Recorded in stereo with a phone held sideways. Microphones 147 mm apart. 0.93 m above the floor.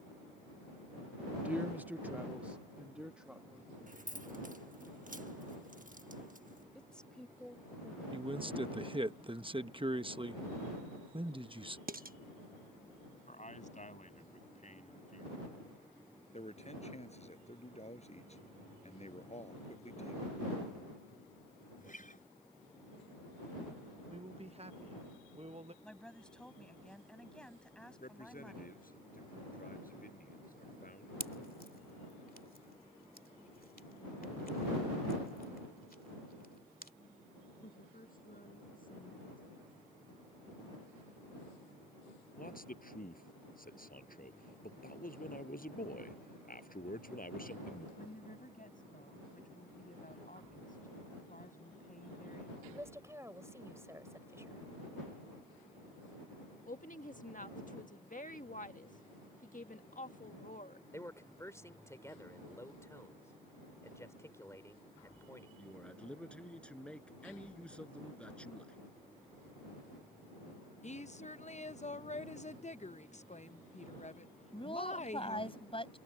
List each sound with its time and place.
1.4 s a man speaking: 10° right (ahead or behind); by 3.7 s 5° right (ahead or behind)
3.9 s keys jangling: 65° right (ahead or behind)
6.8 s a woman speaking: 5° left (ahead or behind)
8.1 s a man speaking: 35° right (ahead or behind)
11.9 s dishes clattering: 80° right
13.3 s a man speaking: 55° left (ahead or behind)
16.3 s a man speaking: 45° left (ahead or behind)
21.8 s a guitar: 60° left (ahead or behind)
24.1 s a man speaking: 45° right (ahead or behind)
25.8 s a woman speaking: 5° left (ahead or behind)
28.0 s a man speaking: 75° left (ahead or behind)
31.2 s a pop: 80° left
37.6 s a woman speaking: 70° left (ahead or behind)
42.4 s a man speaking: 75° left (ahead or behind)
48.0 s a woman speaking: 65° left (ahead or behind)
52.7 s a woman speaking: 20° right (ahead or behind)
56.7 s a woman speaking: 65° left (ahead or behind)
60.9 s a man speaking: 20° left (ahead or behind)
65.6 s a man speaking: 5° left (ahead or behind)
70.8 s a woman speaking: 50° left (ahead or behind)
74.5 s a woman speaking: 40° left (ahead or behind)